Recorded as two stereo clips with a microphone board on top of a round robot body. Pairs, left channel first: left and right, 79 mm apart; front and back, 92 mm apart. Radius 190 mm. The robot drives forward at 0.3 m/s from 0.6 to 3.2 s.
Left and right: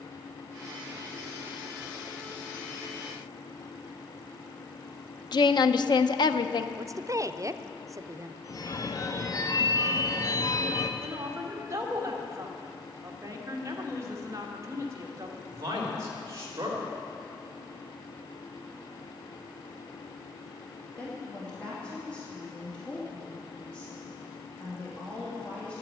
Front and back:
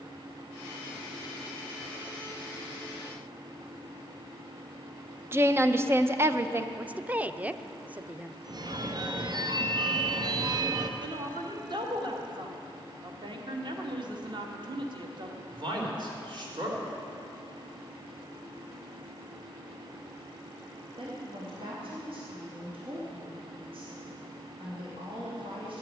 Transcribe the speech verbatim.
Jane understands everything. What's the pay, Dick? Said the young. Double that the fellow. A banker never loses an opportunity of double. Violence, struggle. Then he went back to the sea and told them, and they all rise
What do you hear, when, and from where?
5.3 s a woman speaking: 115° left, 0.8 m
6.8 s a woman speaking: 115° right, 0.7 m
8.4 s a phone ringing: 135° left, 0.9 m
11.0 s a woman speaking: 145° right, 1.5 m
15.5 s a man speaking: 140° right, 3 m
21.0 s a woman speaking: 165° left, 3 m